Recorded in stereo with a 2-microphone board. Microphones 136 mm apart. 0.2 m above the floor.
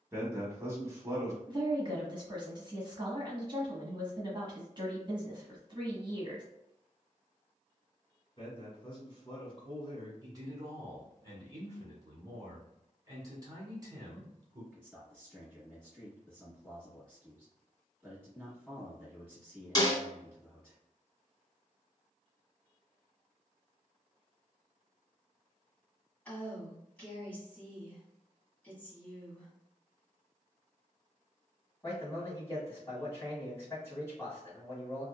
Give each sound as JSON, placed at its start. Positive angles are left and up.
{"t": 0.1, "sound": "a man speaking", "side_deg": -20, "distance_m": 1.0}
{"t": 1.5, "sound": "a woman speaking", "side_deg": -35, "distance_m": 1.1}
{"t": 8.4, "sound": "a man speaking", "side_deg": 40, "distance_m": 1.4}
{"t": 10.2, "sound": "a man speaking", "side_deg": -30, "distance_m": 1.3}
{"t": 14.7, "sound": "a man speaking", "side_deg": 5, "distance_m": 1.3}
{"t": 19.8, "sound": "a snare drum", "side_deg": 25, "distance_m": 1.9}
{"t": 26.2, "sound": "a woman speaking", "side_deg": 10, "distance_m": 1.7}
{"t": 31.8, "sound": "a man speaking", "side_deg": 20, "distance_m": 1.3}